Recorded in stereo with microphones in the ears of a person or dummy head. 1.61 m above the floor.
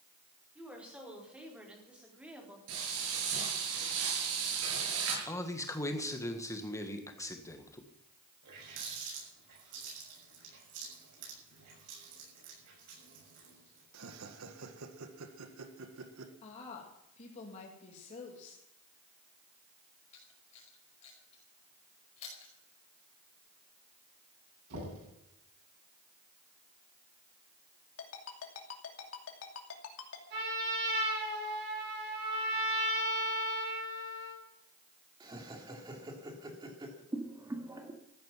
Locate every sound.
0.6 s a woman speaking: 5° right (ahead or behind), 4.5 m
2.7 s frying: 75° right (ahead or behind), 6.5 m
5.3 s a man speaking: 15° left (ahead or behind), 1.6 m
8.4 s a running tap: 65° right (ahead or behind), 7.5 m
13.9 s laughter: 70° right (ahead or behind), 1.9 m
16.4 s a woman speaking: 35° left (ahead or behind), 2.5 m
20.1 s a camera shutter: 35° left (ahead or behind), 5.5 m
24.7 s knocking: 85° right, 8.5 m
28.0 s a ringtone: 75° left (ahead or behind), 2.5 m
30.3 s a trumpet: 65° right (ahead or behind), 10 m
35.2 s laughter: 25° right (ahead or behind), 3.5 m
37.1 s boiling: 15° right (ahead or behind), 1.7 m